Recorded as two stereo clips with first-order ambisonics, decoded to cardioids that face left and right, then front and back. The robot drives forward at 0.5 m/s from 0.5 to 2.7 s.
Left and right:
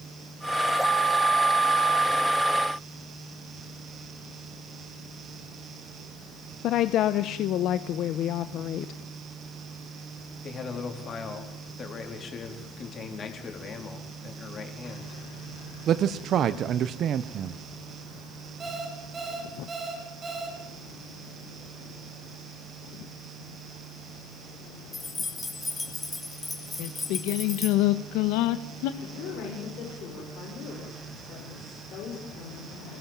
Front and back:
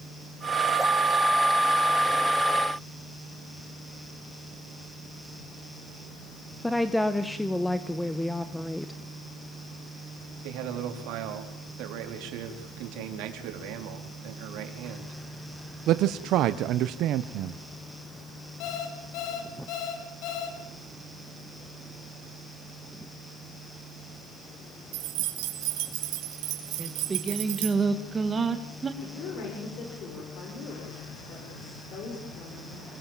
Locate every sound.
6.6 s a woman speaking: 85° left, 0.8 m
10.4 s a man speaking: 155° left, 4 m
15.9 s a man speaking: 140° right, 0.9 m
18.6 s an alarm clock: 20° right, 5.5 m
24.9 s keys jangling: 175° left, 3.5 m
26.8 s singing: 110° left, 1.7 m
29.0 s a woman speaking: 45° left, 6.5 m